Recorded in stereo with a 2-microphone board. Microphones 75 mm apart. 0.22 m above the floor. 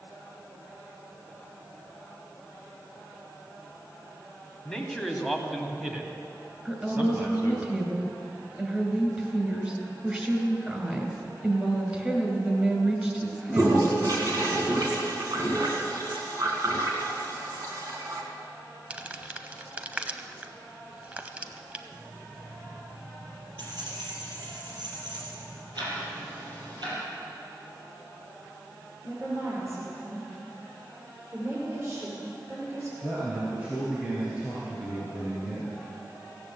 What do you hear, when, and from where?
4.7 s a man speaking: 5° left (ahead or behind), 1.7 m; by 7.7 s 30° right (ahead or behind), 1.7 m
6.7 s a woman speaking: 20° right (ahead or behind), 2.5 m
13.5 s a toilet flushing: 50° right (ahead or behind), 2.5 m
18.9 s crumpling: 20° right (ahead or behind), 0.7 m
21.9 s keys jangling: 70° right (ahead or behind), 3.5 m
25.8 s ticking: 80° right, 5 m
29.0 s a woman speaking: 40° right (ahead or behind), 4.5 m
33.0 s a man speaking: 25° right (ahead or behind), 3.5 m